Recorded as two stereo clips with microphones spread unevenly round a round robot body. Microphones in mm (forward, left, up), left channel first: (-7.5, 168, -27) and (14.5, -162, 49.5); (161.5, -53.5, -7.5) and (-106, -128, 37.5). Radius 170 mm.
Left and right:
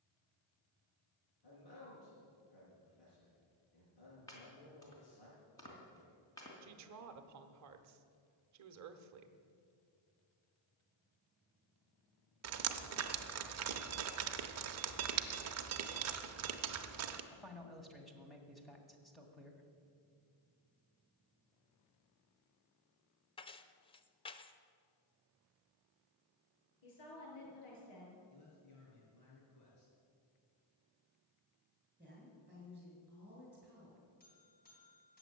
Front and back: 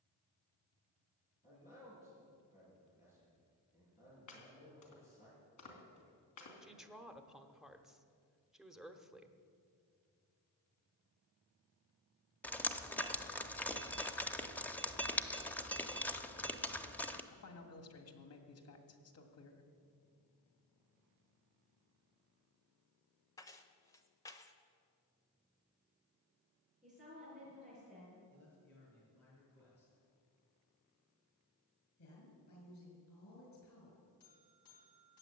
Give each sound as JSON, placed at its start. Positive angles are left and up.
{"t": 1.4, "sound": "a man speaking", "azimuth_deg": 85, "distance_m": 6.0}
{"t": 4.3, "sound": "chopping", "azimuth_deg": 20, "distance_m": 3.0}
{"t": 6.6, "sound": "a woman speaking", "azimuth_deg": -65, "distance_m": 1.0}
{"t": 12.4, "sound": "dripping", "azimuth_deg": -50, "distance_m": 0.9}
{"t": 17.3, "sound": "a man speaking", "azimuth_deg": 10, "distance_m": 1.8}
{"t": 23.4, "sound": "keys jangling", "azimuth_deg": 65, "distance_m": 0.6}
{"t": 26.8, "sound": "a woman speaking", "azimuth_deg": 110, "distance_m": 6.0}
{"t": 28.3, "sound": "a man speaking", "azimuth_deg": 60, "distance_m": 6.5}
{"t": 32.0, "sound": "a woman speaking", "azimuth_deg": 5, "distance_m": 6.0}
{"t": 34.2, "sound": "a buzzer", "azimuth_deg": 40, "distance_m": 3.0}